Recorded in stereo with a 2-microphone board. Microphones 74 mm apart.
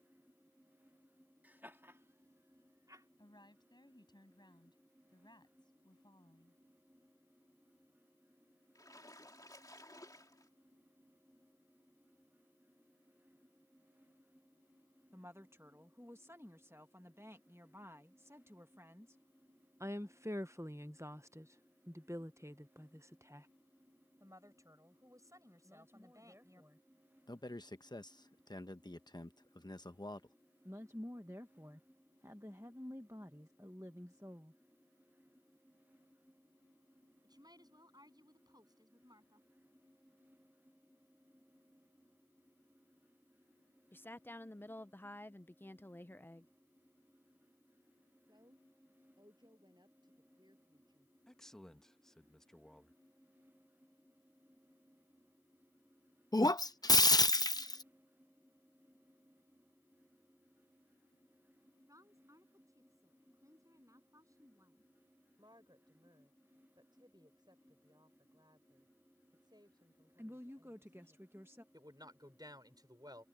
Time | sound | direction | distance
1.4 | laughter | 25° right (ahead or behind) | ?
3.2 | a woman speaking | 80° left | ?
8.8 | a splash | 55° left (ahead or behind) | ?
15.1 | a woman speaking | 35° right (ahead or behind) | ?
19.8 | a woman speaking | 40° right (ahead or behind) | ?
24.2 | a woman speaking | 50° right (ahead or behind) | ?
25.6 | a woman speaking | 35° right (ahead or behind) | ?
27.3 | a man speaking | 70° left (ahead or behind) | ?
30.6 | a woman speaking | 40° right (ahead or behind) | ?
37.2 | a woman speaking | 65° right (ahead or behind) | ?
43.9 | a woman speaking | 30° left (ahead or behind) | ?
48.3 | a woman speaking | 75° right (ahead or behind) | ?
51.3 | a man speaking | 5° left (ahead or behind) | ?
56.3 | breaking glass | 60° left (ahead or behind) | ?
61.9 | a woman speaking | 50° right (ahead or behind) | ?
65.4 | a woman speaking | 80° right | ?
70.2 | a woman speaking | 35° right (ahead or behind) | ?
71.7 | a man speaking | 65° right (ahead or behind) | ?